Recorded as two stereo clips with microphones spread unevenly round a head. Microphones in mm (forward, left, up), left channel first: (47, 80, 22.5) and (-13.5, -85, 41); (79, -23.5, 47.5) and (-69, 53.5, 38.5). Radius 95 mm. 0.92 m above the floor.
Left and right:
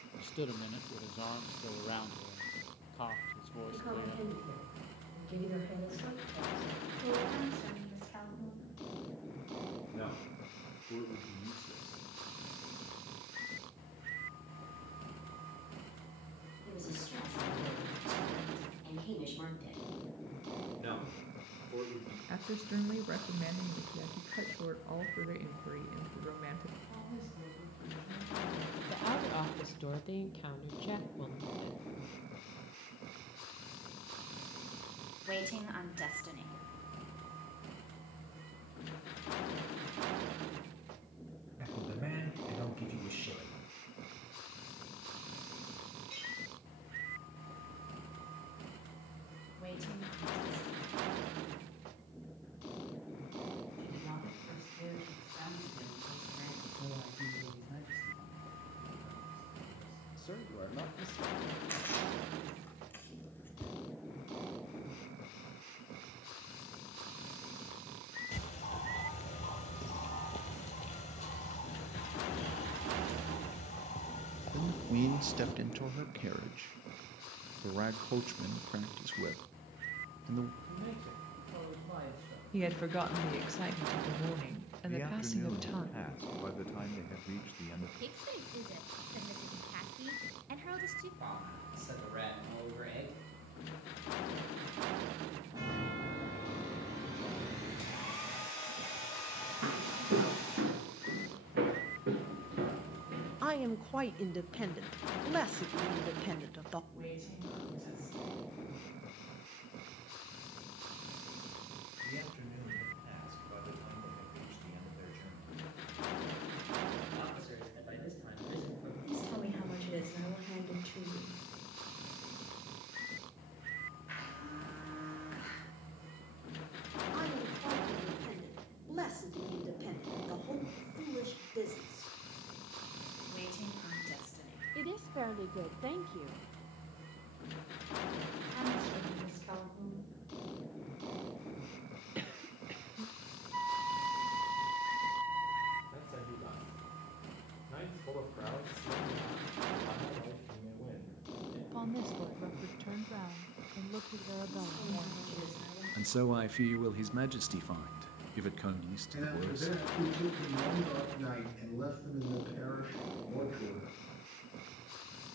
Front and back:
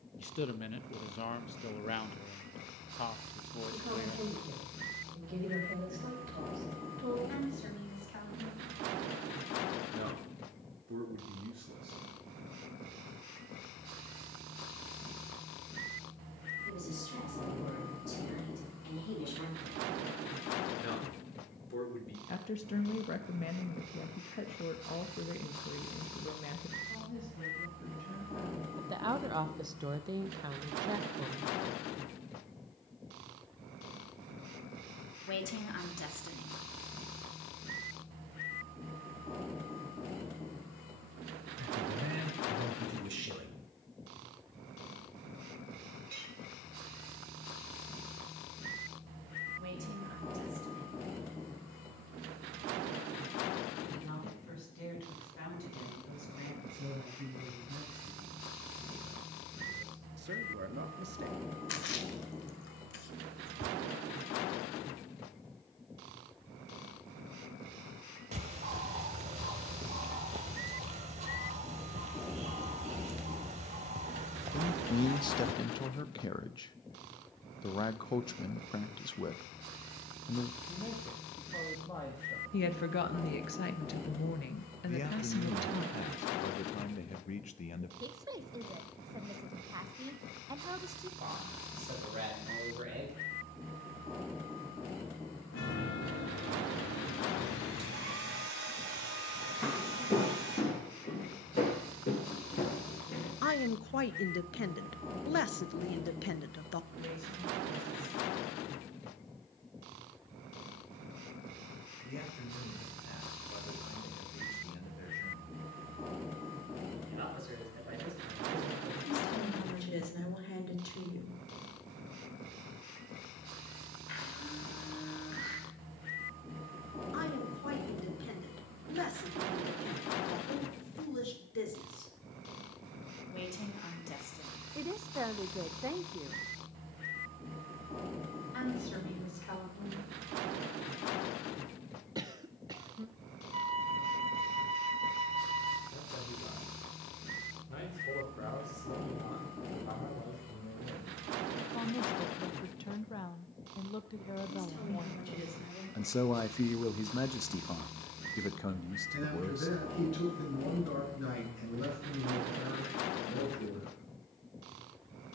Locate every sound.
0.2 s a man speaking: 20° left, 0.8 m
3.7 s a woman speaking: 165° right, 5.5 m
7.3 s a woman speaking: 5° right, 6.5 m
9.9 s a man speaking: 130° left, 1.9 m
16.6 s a woman speaking: 10° right, 9.5 m
20.8 s a man speaking: 60° right, 3 m
22.3 s a woman speaking: 80° right, 0.9 m
26.9 s a woman speaking: 60° right, 6.5 m
28.8 s a woman speaking: 105° left, 0.6 m
35.2 s a woman speaking: 25° right, 1.9 m
41.6 s a man speaking: 170° left, 3.5 m
46.1 s a clink: 165° right, 5 m
49.6 s a woman speaking: 155° left, 4.5 m
53.8 s a woman speaking: 30° right, 8.5 m
56.6 s a man speaking: 170° left, 5 m
60.2 s a man speaking: 135° left, 1.6 m
61.7 s a splash: 10° right, 1.3 m
68.3 s a bird: 115° left, 0.8 m
74.5 s a man speaking: 85° right, 0.6 m
80.6 s a man speaking: 100° right, 2 m
82.5 s a woman speaking: 20° right, 1.1 m
84.8 s a man speaking: straight ahead, 0.7 m
88.0 s a woman speaking: 145° right, 0.9 m
91.2 s a man speaking: 160° right, 5 m
95.5 s a chime: 40° right, 8 m
97.8 s a hair dryer: 140° left, 4.5 m
99.6 s footsteps: 110° right, 3 m; by 103.3 s 70° right, 6.5 m
103.4 s a woman speaking: 25° right, 0.6 m
106.9 s a woman speaking: 30° right, 8 m
112.0 s a man speaking: 60° right, 3.5 m
117.1 s a man speaking: 170° right, 5.5 m
119.0 s a woman speaking: 10° right, 3.5 m
124.1 s a blender: 10° right, 4 m
127.1 s a woman speaking: 35° right, 3 m
133.3 s a woman speaking: 25° left, 2.5 m
134.8 s a woman speaking: 160° right, 0.7 m
138.5 s a woman speaking: 50° right, 4.5 m
142.2 s a cough: 170° left, 0.7 m
143.5 s a flute: 165° left, 1.0 m
145.9 s a man speaking: 10° right, 3.5 m
151.7 s a woman speaking: 60° right, 0.7 m
154.5 s a woman speaking: 5° left, 4 m
155.9 s a man speaking: 100° right, 0.7 m
159.1 s a man speaking: 25° right, 9.5 m